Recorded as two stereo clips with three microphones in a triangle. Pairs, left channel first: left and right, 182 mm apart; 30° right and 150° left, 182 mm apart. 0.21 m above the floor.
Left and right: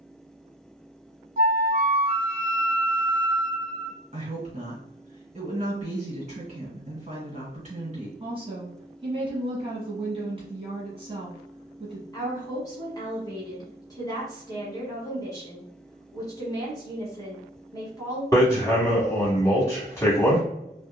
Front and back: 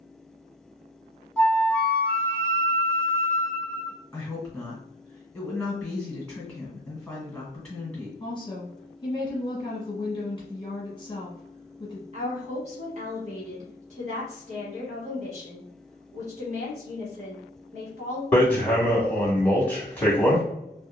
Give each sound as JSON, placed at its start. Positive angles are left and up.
{"t": 1.4, "sound": "a flute", "azimuth_deg": -110, "distance_m": 0.6}
{"t": 4.1, "sound": "a woman speaking", "azimuth_deg": -115, "distance_m": 2.0}
{"t": 8.2, "sound": "a woman speaking", "azimuth_deg": -65, "distance_m": 1.2}
{"t": 12.1, "sound": "a woman speaking", "azimuth_deg": 150, "distance_m": 1.2}
{"t": 18.3, "sound": "hammering", "azimuth_deg": 40, "distance_m": 1.1}